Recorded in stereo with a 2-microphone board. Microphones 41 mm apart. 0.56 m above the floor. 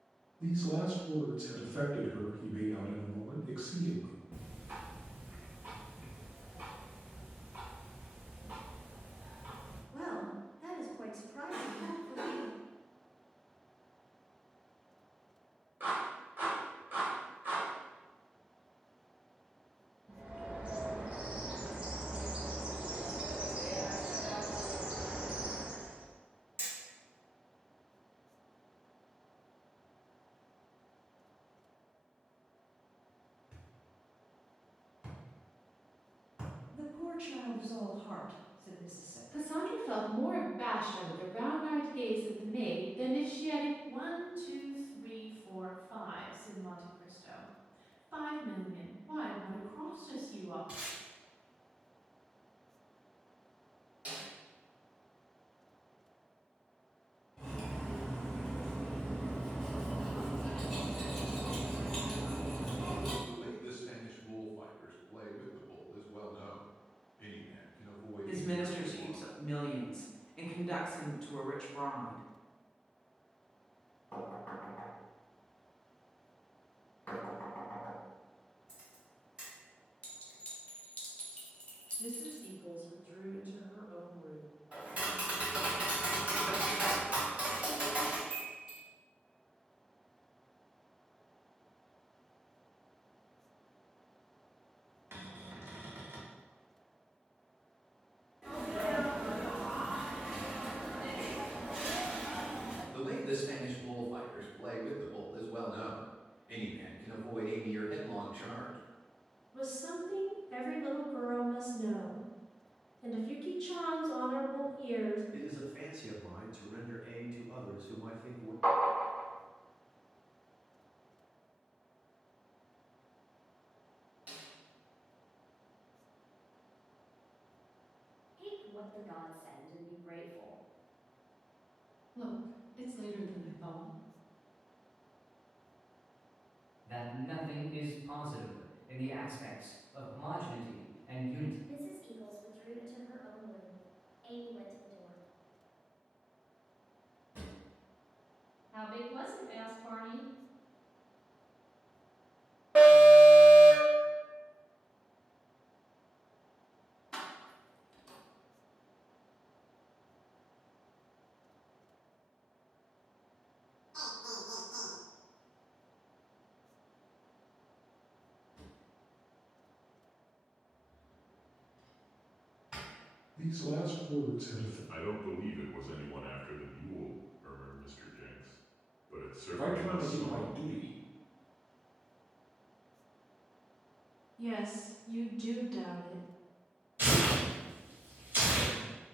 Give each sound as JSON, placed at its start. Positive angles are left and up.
{"t": 0.4, "sound": "a man speaking", "side_deg": -25, "distance_m": 1.0}
{"t": 4.3, "sound": "ticking", "side_deg": -60, "distance_m": 0.7}
{"t": 9.9, "sound": "a woman speaking", "side_deg": 10, "distance_m": 0.8}
{"t": 11.5, "sound": "a cough", "side_deg": -10, "distance_m": 1.5}
{"t": 15.8, "sound": "a clap", "side_deg": -55, "distance_m": 1.3}
{"t": 20.1, "sound": "a bird", "side_deg": -30, "distance_m": 0.6}
{"t": 26.6, "sound": "hammering", "side_deg": -60, "distance_m": 1.1}
{"t": 33.5, "sound": "a thud", "side_deg": -25, "distance_m": 1.7}
{"t": 36.7, "sound": "a woman speaking", "side_deg": -30, "distance_m": 0.7}
{"t": 39.3, "sound": "a woman speaking", "side_deg": 30, "distance_m": 1.0}
{"t": 43.9, "sound": "a woman speaking", "side_deg": -50, "distance_m": 1.4}
{"t": 50.7, "sound": "tape being pulled", "side_deg": -30, "distance_m": 0.9}
{"t": 54.0, "sound": "a snare drum", "side_deg": -35, "distance_m": 1.1}
{"t": 57.4, "sound": "cutlery clinking", "side_deg": 5, "distance_m": 1.0}
{"t": 63.2, "sound": "a man speaking", "side_deg": 40, "distance_m": 0.7}
{"t": 68.3, "sound": "a woman speaking", "side_deg": 20, "distance_m": 0.7}
{"t": 74.1, "sound": "knocking", "side_deg": 45, "distance_m": 1.0}
{"t": 78.7, "sound": "a camera shutter", "side_deg": -20, "distance_m": 1.8}
{"t": 80.0, "sound": "a clink", "side_deg": 30, "distance_m": 0.6}
{"t": 82.0, "sound": "a woman speaking", "side_deg": -45, "distance_m": 0.9}
{"t": 84.7, "sound": "tapping", "side_deg": -35, "distance_m": 1.5}
{"t": 88.3, "sound": "a chime", "side_deg": -15, "distance_m": 1.4}
{"t": 95.1, "sound": "a cupboard door", "side_deg": -70, "distance_m": 0.6}
{"t": 98.4, "sound": "a sneeze", "side_deg": -10, "distance_m": 1.3}
{"t": 102.9, "sound": "a man speaking", "side_deg": -45, "distance_m": 1.5}
{"t": 109.5, "sound": "a woman speaking", "side_deg": 10, "distance_m": 0.8}
{"t": 115.3, "sound": "a man speaking", "side_deg": -25, "distance_m": 0.7}
{"t": 118.6, "sound": "tapping", "side_deg": 10, "distance_m": 1.1}
{"t": 124.3, "sound": "a snare drum", "side_deg": -35, "distance_m": 0.9}
{"t": 128.4, "sound": "a woman speaking", "side_deg": -35, "distance_m": 1.2}
{"t": 132.2, "sound": "a woman speaking", "side_deg": 20, "distance_m": 1.4}
{"t": 136.8, "sound": "a man speaking", "side_deg": -50, "distance_m": 1.2}
{"t": 141.7, "sound": "a woman speaking", "side_deg": 5, "distance_m": 1.3}
{"t": 147.3, "sound": "a drawer", "side_deg": -65, "distance_m": 1.0}
{"t": 148.7, "sound": "a woman speaking", "side_deg": -15, "distance_m": 1.0}
{"t": 152.8, "sound": "an alarm", "side_deg": -25, "distance_m": 1.0}
{"t": 157.1, "sound": "keys jangling", "side_deg": 10, "distance_m": 0.6}
{"t": 163.9, "sound": "laughter", "side_deg": 10, "distance_m": 1.8}
{"t": 168.6, "sound": "a drawer", "side_deg": -15, "distance_m": 1.8}
{"t": 173.4, "sound": "a man speaking", "side_deg": 15, "distance_m": 1.8}
{"t": 174.9, "sound": "a man speaking", "side_deg": 15, "distance_m": 0.8}
{"t": 179.5, "sound": "a man speaking", "side_deg": -30, "distance_m": 1.3}
{"t": 184.4, "sound": "a woman speaking", "side_deg": 5, "distance_m": 0.8}
{"t": 187.0, "sound": "tearing paper", "side_deg": -55, "distance_m": 0.7}